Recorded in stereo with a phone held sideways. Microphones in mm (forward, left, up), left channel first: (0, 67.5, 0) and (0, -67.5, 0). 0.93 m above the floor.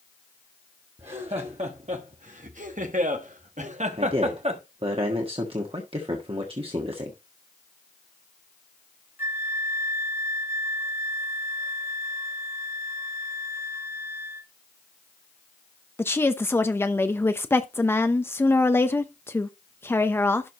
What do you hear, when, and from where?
1.0 s laughter: 50° right (ahead or behind), 1.5 m
4.0 s a man speaking: 45° right (ahead or behind), 1.4 m
9.2 s a flute: 20° right (ahead or behind), 0.9 m
16.0 s a woman speaking: 15° left (ahead or behind), 0.7 m